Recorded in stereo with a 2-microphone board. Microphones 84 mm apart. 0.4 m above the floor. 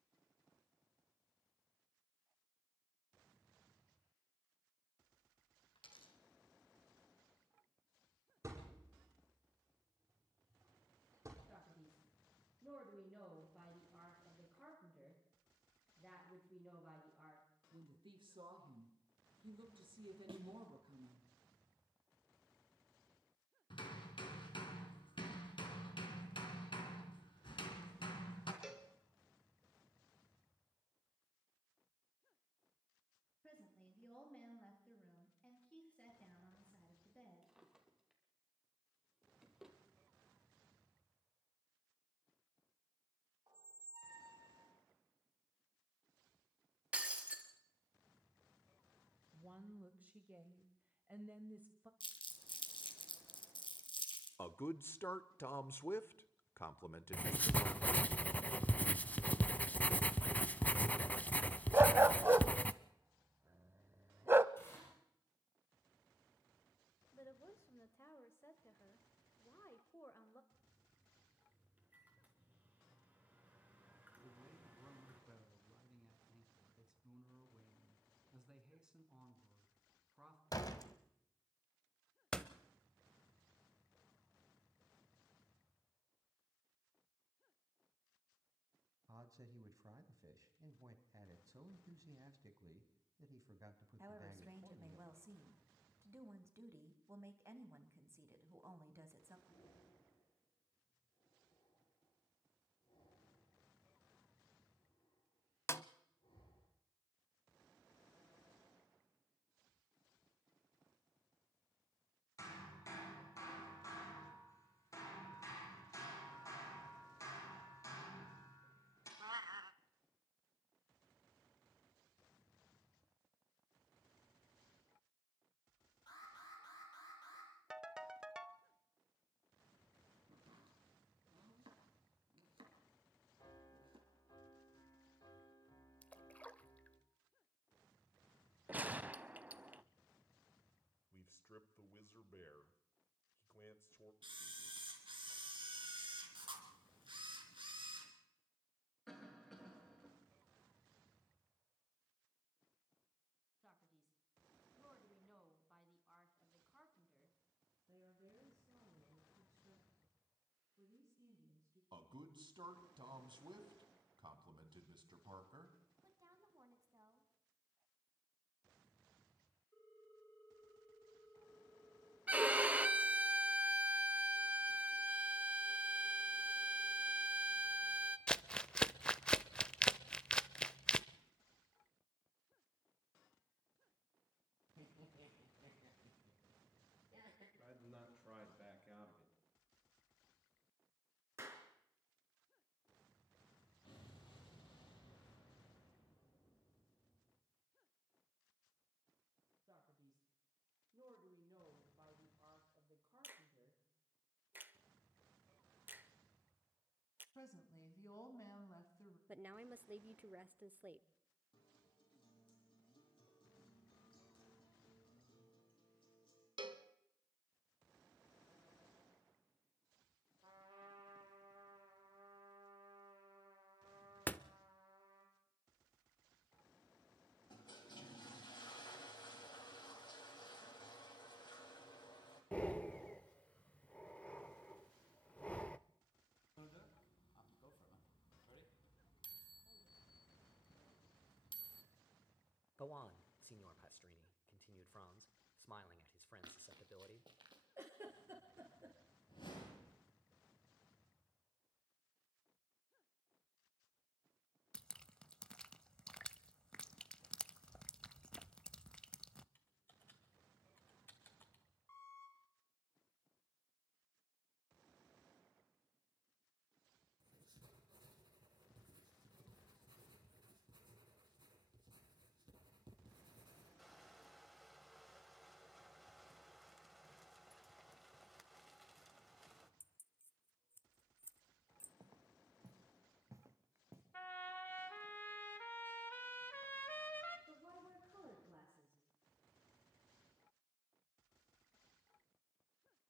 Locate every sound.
5.8 s a dropped coin: 85° left, 2.5 m
8.4 s a thud: 35° right (ahead or behind), 8 m
11.5 s a man speaking: centre (ahead or behind), 7.5 m
17.7 s a woman speaking: 80° right, 5 m
20.3 s a thud: 85° right, 5 m
23.7 s hammering: 70° left (ahead or behind), 3 m
28.6 s a cowbell: 10° right (ahead or behind), 2.5 m
33.4 s a woman speaking: 15° left (ahead or behind), 9.5 m
37.4 s a drawer: 5° right (ahead or behind), 3 m
43.5 s a squeak: 60° right (ahead or behind), 3 m
46.9 s breaking glass: 15° right (ahead or behind), 3 m
49.3 s a woman speaking: 20° right (ahead or behind), 1.5 m
52.0 s crumpling: 70° left (ahead or behind), 2.5 m
54.4 s a man speaking: 25° left (ahead or behind), 0.9 m
57.1 s writing: 20° left (ahead or behind), 0.7 m
61.7 s a dog barking: 30° right (ahead or behind), 0.9 m
64.5 s tearing paper: 30° left (ahead or behind), 9 m
67.1 s a woman speaking: 30° left (ahead or behind), 1.6 m
70.5 s a microwave: 20° right (ahead or behind), 4.5 m
74.2 s a man speaking: 10° right (ahead or behind), 4 m
80.5 s a door slam: 45° left (ahead or behind), 1.7 m
82.3 s a door slam: 10° left (ahead or behind), 1.2 m
89.1 s a man speaking: 40° right (ahead or behind), 2.5 m
94.0 s a woman speaking: 30° right (ahead or behind), 3 m
99.5 s breathing: 85° left, 6 m
105.7 s a snare drum: 30° left (ahead or behind), 0.8 m
112.4 s hammering: 40° left (ahead or behind), 8 m
119.2 s a cat meowing: 50° right (ahead or behind), 0.7 m
126.1 s an alarm: 55° left (ahead or behind), 8.5 m
127.7 s a ringtone: 10° right (ahead or behind), 1.1 m
130.3 s chopping: 80° right, 5 m
133.4 s a piano: 50° left (ahead or behind), 1.8 m
136.0 s a splash: 15° left (ahead or behind), 0.9 m
138.7 s a gunshot: 20° right (ahead or behind), 0.7 m
141.1 s a man speaking: 30° left (ahead or behind), 1.9 m
144.2 s a camera shutter: 75° right (ahead or behind), 3.5 m
149.1 s a cough: 5° left (ahead or behind), 8.5 m
153.6 s a man speaking: centre (ahead or behind), 3.5 m
157.9 s a woman speaking: 40° right (ahead or behind), 6 m
161.9 s a man speaking: 65° right (ahead or behind), 3.5 m
166.0 s a woman speaking: 40° right (ahead or behind), 3 m
169.7 s a ringtone: 30° left (ahead or behind), 10 m
172.3 s a violin: 20° right (ahead or behind), 1.2 m
178.3 s crumpling: 10° left (ahead or behind), 0.5 m
184.8 s laughter: 70° right (ahead or behind), 3.5 m
187.6 s a man speaking: 10° right (ahead or behind), 7 m
191.4 s a clap: 30° right (ahead or behind), 4 m
193.8 s an explosion: 75° left (ahead or behind), 6 m
199.7 s a man speaking: 50° right (ahead or behind), 6.5 m
203.2 s a finger snap: 25° right (ahead or behind), 0.8 m
207.3 s a woman speaking: 40° left (ahead or behind), 3.5 m
209.3 s a woman speaking: 20° right (ahead or behind), 0.8 m
211.5 s a guitar: 75° left (ahead or behind), 7 m
216.6 s a cowbell: 75° right (ahead or behind), 1.5 m
220.4 s a trumpet: 65° right (ahead or behind), 5 m
224.3 s a door slam: 20° left (ahead or behind), 0.6 m
227.5 s a toilet flushing: 60° left (ahead or behind), 3 m
232.5 s breathing: 15° left (ahead or behind), 0.6 m
236.6 s a bicycle bell: 75° left (ahead or behind), 2.5 m
242.8 s a man speaking: 20° left (ahead or behind), 1.1 m
246.4 s running footsteps: 55° right (ahead or behind), 3.5 m; by 247.6 s 65° right (ahead or behind), 4 m
247.8 s a giggle: 30° right (ahead or behind), 4.5 m
249.3 s a whoosh: 70° left (ahead or behind), 9.5 m
254.7 s dripping: 10° left (ahead or behind), 0.6 m
259.6 s typing on a keyboard: 25° left (ahead or behind), 2 m
261.9 s a squeak: 30° left (ahead or behind), 4 m
267.2 s writing: 60° right (ahead or behind), 5.5 m
273.8 s crushing: centre (ahead or behind), 2 m
279.8 s keys jangling: 25° left (ahead or behind), 0.7 m
282.0 s footsteps: 60° right (ahead or behind), 1.5 m; by 284.0 s 30° right (ahead or behind), 2.5 m
284.1 s a trumpet: 25° left (ahead or behind), 1.9 m
287.5 s a woman speaking: 25° right (ahead or behind), 8.5 m